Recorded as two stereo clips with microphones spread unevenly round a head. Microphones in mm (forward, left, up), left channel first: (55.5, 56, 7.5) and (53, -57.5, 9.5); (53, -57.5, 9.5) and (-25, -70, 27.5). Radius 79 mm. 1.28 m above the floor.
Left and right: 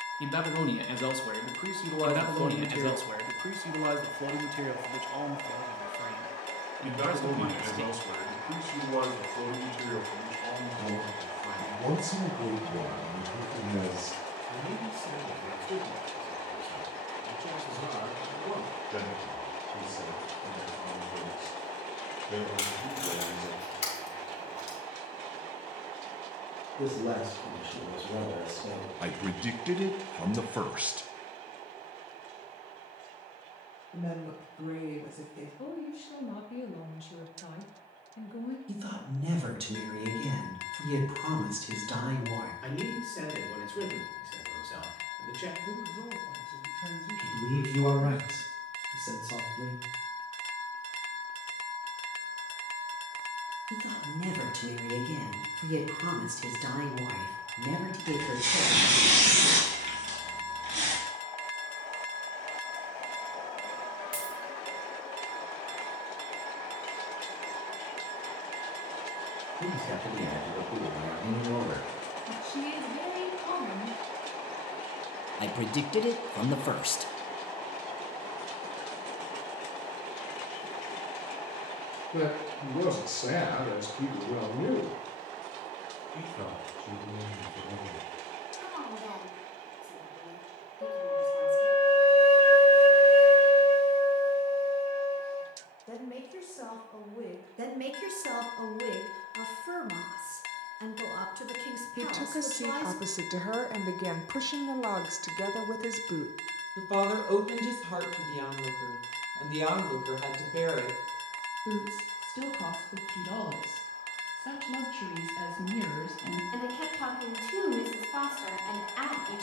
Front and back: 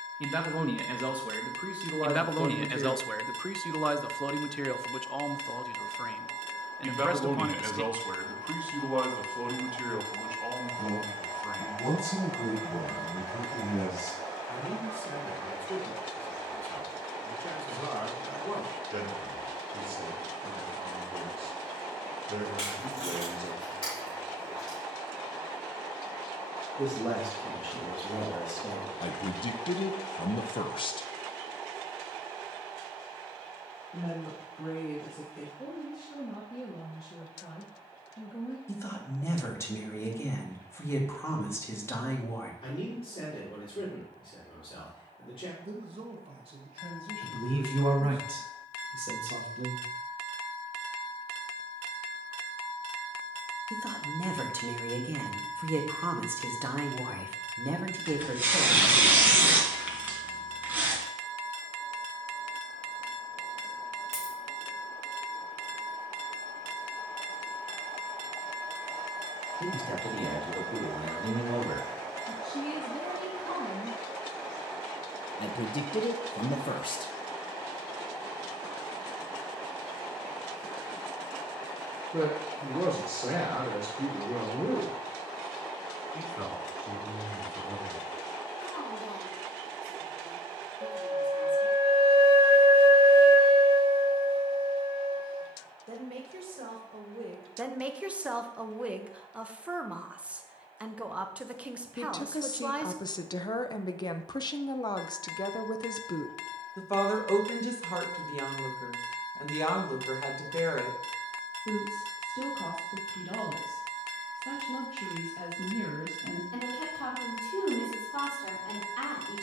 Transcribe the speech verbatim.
In Babylonia, as elsewhere, the priests utilized, the, floating as elsewhere, the priests utilized the floating material from which all mythologies were framed. In Babylonia, as elsewhere, the priests utilized the floating material from which all mythologies were framed. Once in a great one, we're talking as... maybe seven hundred fifty. The chances are, one. Then, he said, in the following words, there were two ways of... This last condition was rather astounding. I predicted it from the first. Men looked brave as if they thought you shall not be alone, Shirkai. I'm going. He thought never to marry again, for he had promised his dying wife. I needn't send it when it's written, he said to himself. And the chap did absorb parts of the transition. I believe you are right, he said softly. He thought never to marry again, for he had promised his dying wife never to give her children. He stepped to the edge of the pool and leaning over. She is very calm. I predicted it from the first. But he wasn't sad, as people well knew. He felt she believed the woman. Then make yourself a wig. Then make yourself a wig of fur moss, and go up to the king's palace. He took a seat lies... opposite to her and began pushing the logs together with his boot. The father opened his heart to the onlooker, and the onlooker had to bear it. Boots still cost fifty dollars. Such luxuries as mirrors and... And they kept talking to Missus Foster and at each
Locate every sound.
0.2 s a man speaking: 105° left, 0.6 m
2.0 s a man speaking: 75° right, 0.6 m
6.8 s a man speaking: 95° right, 1.3 m
10.8 s a man speaking: 35° right, 3.5 m
14.5 s a man speaking: 60° right, 3.5 m
18.9 s a man speaking: 175° left, 1.3 m
22.6 s tape being pulled: 60° left, 1.9 m
26.8 s a man speaking: 90° right, 1.8 m
29.0 s a man speaking: 10° right, 0.6 m
33.9 s a woman speaking: 85° right, 3 m
35.6 s a woman speaking: 55° left, 0.8 m
38.7 s a woman speaking: 50° right, 1.8 m
42.6 s a man speaking: straight ahead, 3 m
45.6 s a man speaking: 170° left, 1.3 m
47.2 s a man speaking: 175° right, 1.5 m
53.7 s a woman speaking: 105° right, 1.3 m
58.0 s tearing paper: 105° right, 3 m
64.1 s a dropped coin: 50° right, 2.5 m
69.6 s a man speaking: 155° right, 1.7 m
72.3 s a woman speaking: 65° left, 1.9 m
75.4 s a man speaking: 45° left, 0.6 m
82.1 s a man speaking: 110° left, 0.9 m
86.1 s a man speaking: 95° right, 3 m
88.6 s a woman speaking: 10° right, 2.5 m
90.8 s a flute: 145° left, 0.6 m
95.9 s a woman speaking: 160° left, 1.2 m
97.6 s a woman speaking: 90° right, 0.9 m
102.0 s a woman speaking: 30° right, 0.6 m
106.8 s a woman speaking: 50° right, 1.3 m
111.7 s a woman speaking: 45° left, 1.0 m
116.5 s a woman speaking: 10° left, 3 m